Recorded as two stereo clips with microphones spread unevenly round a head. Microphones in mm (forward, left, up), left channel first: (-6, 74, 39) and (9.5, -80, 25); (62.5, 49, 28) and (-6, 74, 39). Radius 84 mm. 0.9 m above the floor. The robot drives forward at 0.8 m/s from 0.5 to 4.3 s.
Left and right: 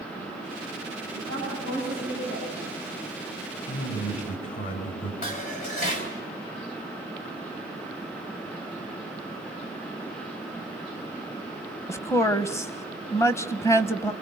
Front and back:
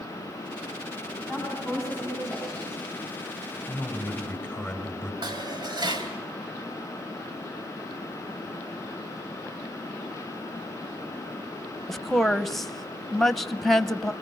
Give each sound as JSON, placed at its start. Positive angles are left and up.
{"t": 1.1, "sound": "a woman speaking", "azimuth_deg": 65, "distance_m": 9.0}
{"t": 3.7, "sound": "a man speaking", "azimuth_deg": 60, "distance_m": 6.0}
{"t": 5.2, "sound": "dishes clattering", "azimuth_deg": 140, "distance_m": 3.5}
{"t": 11.9, "sound": "a woman speaking", "azimuth_deg": 35, "distance_m": 0.8}